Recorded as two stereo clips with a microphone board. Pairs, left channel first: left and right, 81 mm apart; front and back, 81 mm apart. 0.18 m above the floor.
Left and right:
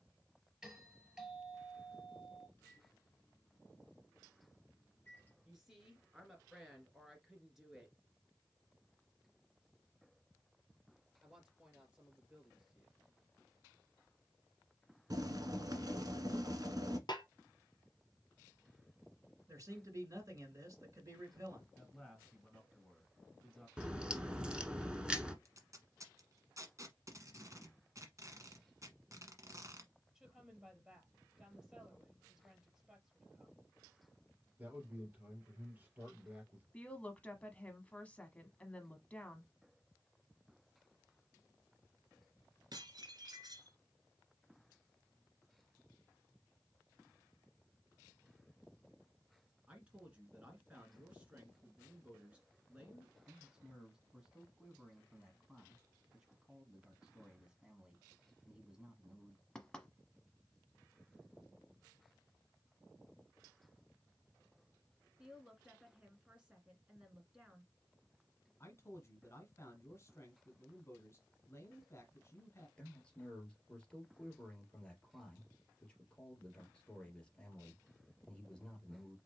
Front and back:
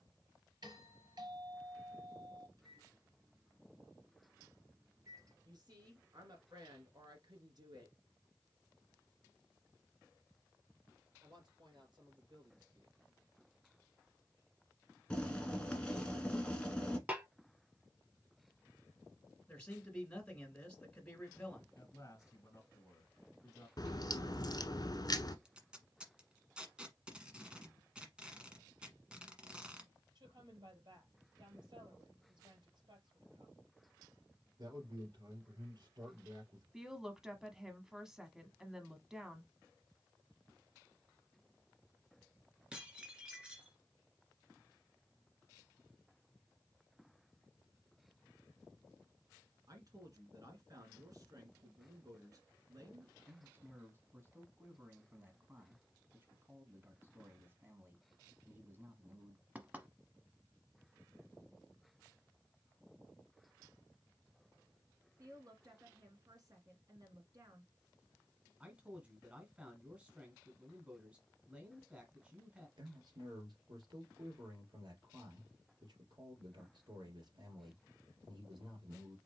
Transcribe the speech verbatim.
You see, I'm a friend, or I couldn't do it. I want to point out some of the buildings here. There seemed to be nothing in this that could be repellent. At last he went up to her. He dropped She'll come in by the back, down the cellar way, and Frank expects her to come. That would be a time for him to start back with... Theo looked up at him for a second, and then looked down. I told you that I found your strength with winning voters laying... Frank's nerves were still quivering from that crime, which recalled the dark story of his family, and he was not in the mood. Theo looked up at him for a second, and then looked down. I told you that I found your strength with women voters lay in the fact that you had... Ernest's nerves were still quivering from that crime, which recalled the dark story of his family, and he was not in the mood.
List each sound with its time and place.
0.6 s a doorbell: 170° right, 4 m
2.6 s a microwave: 150° left, 1.5 m
5.5 s a woman speaking: 175° right, 2.5 m
11.2 s a man speaking: 165° right, 3.5 m
15.1 s boiling: 75° right, 1.4 m
17.1 s a snare drum: 110° left, 1.3 m
19.5 s a man speaking: 75° right, 2 m
21.8 s a man speaking: straight ahead, 1.5 m
23.8 s a crack: 15° right, 0.9 m
25.4 s tape being pulled: 110° right, 1.3 m
30.1 s a woman speaking: 170° right, 4 m
34.6 s a man speaking: 155° right, 3 m
36.7 s a woman speaking: 115° left, 1.0 m
42.7 s dishes clattering: 105° right, 1.8 m
49.7 s a man speaking: 155° right, 2.5 m
53.3 s a man speaking: 160° right, 1.5 m
59.5 s knocking: 155° left, 0.9 m
65.2 s a woman speaking: 165° right, 2.5 m
68.6 s a man speaking: 115° left, 1.6 m
72.8 s a man speaking: 170° left, 3 m